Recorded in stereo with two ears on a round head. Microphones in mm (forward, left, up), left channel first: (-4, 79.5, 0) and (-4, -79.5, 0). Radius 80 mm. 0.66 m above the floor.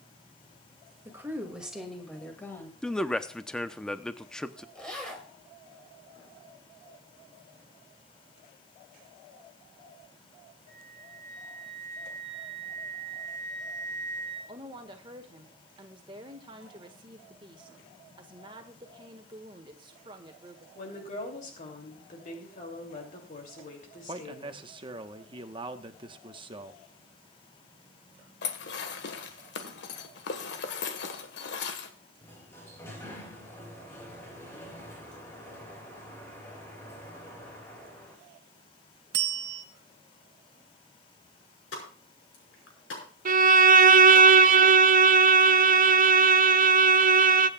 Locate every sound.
1.1 s a woman speaking: 15° right (ahead or behind), 2.5 m; by 2.7 s 20° left (ahead or behind), 2.5 m
2.8 s a man speaking: 5° left (ahead or behind), 0.7 m
4.8 s a zipper: 5° left (ahead or behind), 4 m
10.7 s a flute: 25° left (ahead or behind), 6.5 m
14.5 s a woman speaking: 25° right (ahead or behind), 1.7 m
20.8 s a woman speaking: 45° left (ahead or behind), 2.5 m
24.1 s a man speaking: 30° right (ahead or behind), 1.0 m
28.4 s dishes clattering: 70° left (ahead or behind), 1.6 m
32.2 s a sliding door: 15° left (ahead or behind), 4.5 m
39.1 s a bell: 70° right (ahead or behind), 1.4 m
41.7 s a pop: 75° left (ahead or behind), 6 m
43.2 s a violin: 50° right (ahead or behind), 0.6 m